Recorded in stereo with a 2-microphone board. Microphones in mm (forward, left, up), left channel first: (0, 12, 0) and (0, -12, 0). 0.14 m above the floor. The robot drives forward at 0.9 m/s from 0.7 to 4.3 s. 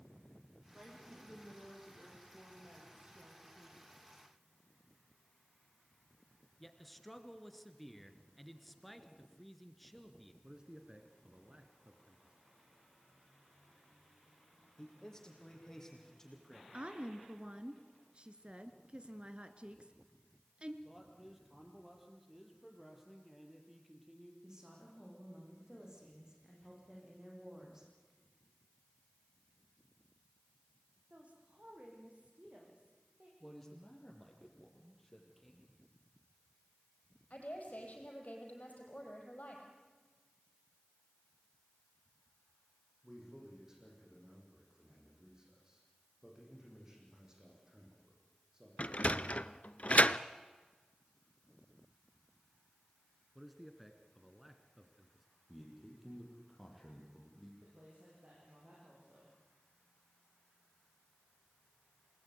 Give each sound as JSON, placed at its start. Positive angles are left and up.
{"t": 0.7, "sound": "a woman speaking", "side_deg": -25, "distance_m": 7.5}
{"t": 6.6, "sound": "a man speaking", "side_deg": 0, "distance_m": 1.8}
{"t": 10.4, "sound": "a man speaking", "side_deg": -35, "distance_m": 1.5}
{"t": 14.8, "sound": "a man speaking", "side_deg": 20, "distance_m": 5.0}
{"t": 16.7, "sound": "a woman speaking", "side_deg": -45, "distance_m": 1.5}
{"t": 20.8, "sound": "a man speaking", "side_deg": -10, "distance_m": 4.0}
{"t": 24.4, "sound": "a woman speaking", "side_deg": -25, "distance_m": 8.0}
{"t": 31.1, "sound": "a woman speaking", "side_deg": -60, "distance_m": 5.5}
{"t": 33.4, "sound": "a man speaking", "side_deg": 5, "distance_m": 4.5}
{"t": 37.3, "sound": "a woman speaking", "side_deg": 70, "distance_m": 5.0}
{"t": 43.0, "sound": "a man speaking", "side_deg": -25, "distance_m": 8.0}
{"t": 48.8, "sound": "a sliding door", "side_deg": 55, "distance_m": 0.5}
{"t": 53.4, "sound": "a man speaking", "side_deg": -5, "distance_m": 1.4}
{"t": 55.5, "sound": "a man speaking", "side_deg": -5, "distance_m": 4.0}
{"t": 57.6, "sound": "a woman speaking", "side_deg": -75, "distance_m": 7.5}